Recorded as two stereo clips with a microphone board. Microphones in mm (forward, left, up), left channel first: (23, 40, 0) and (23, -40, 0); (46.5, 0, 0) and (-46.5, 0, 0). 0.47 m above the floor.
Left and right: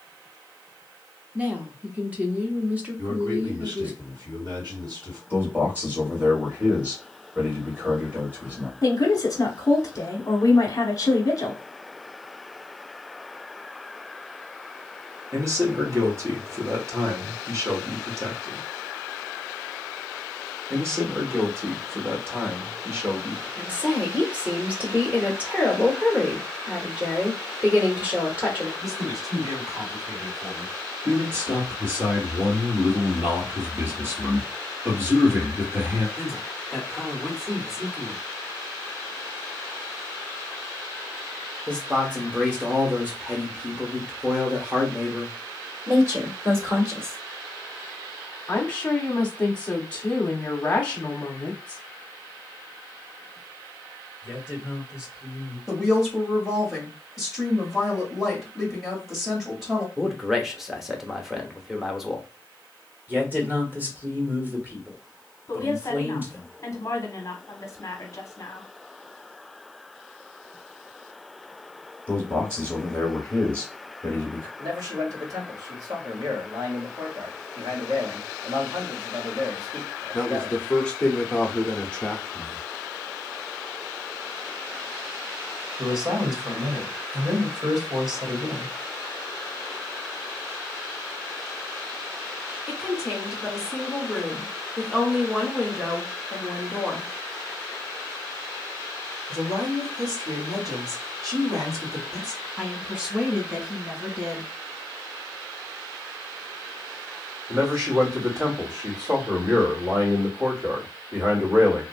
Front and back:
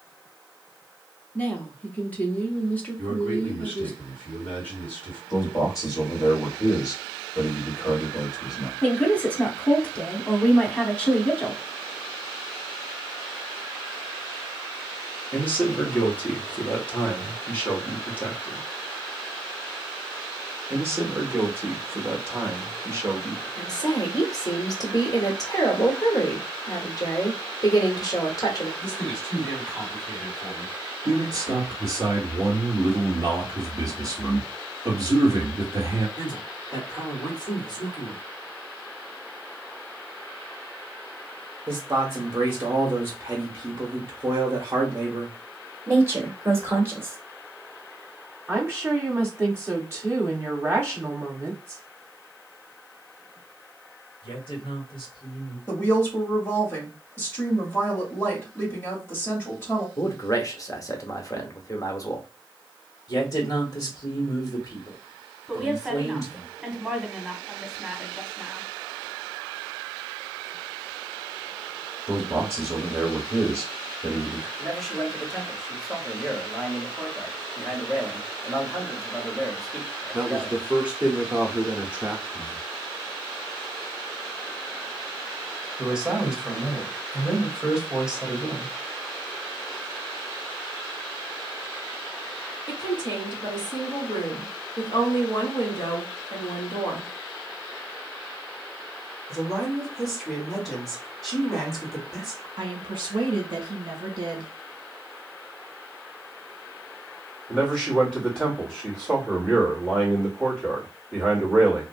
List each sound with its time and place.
1.4 s a woman speaking: 45° right, 0.7 m
3.0 s a man speaking: 70° right, 2.5 m
5.3 s a man speaking: 30° right, 1.9 m
8.8 s a woman speaking: 80° left, 0.9 m
15.3 s a man speaking: 60° right, 1.2 m
20.7 s a man speaking: 130° right, 1.0 m
23.6 s a woman speaking: 25° right, 1.1 m
28.8 s a man speaking: 115° right, 2 m
31.1 s a man speaking: 145° right, 1.8 m
36.2 s a man speaking: 10° right, 2 m
41.7 s a man speaking: 150° right, 0.9 m
45.9 s a woman speaking: 130° right, 1.2 m
48.5 s a woman speaking: 145° left, 0.9 m
54.2 s a man speaking: 20° right, 2 m
55.7 s a woman speaking: 10° right, 1.4 m
60.0 s a man speaking: 5° right, 0.8 m
63.1 s a man speaking: 30° right, 1.3 m
65.5 s a woman speaking: 105° left, 1.0 m
72.1 s a man speaking: 135° left, 1.4 m
74.6 s a man speaking: 90° right, 1.6 m
80.1 s a man speaking: 140° left, 0.8 m
85.8 s a man speaking: 95° right, 1.7 m
92.7 s a woman speaking: 15° right, 2.0 m
99.3 s a woman speaking: 85° right, 1.8 m
102.6 s a woman speaking: 155° right, 1.2 m
107.5 s a man speaking: 75° right, 1.7 m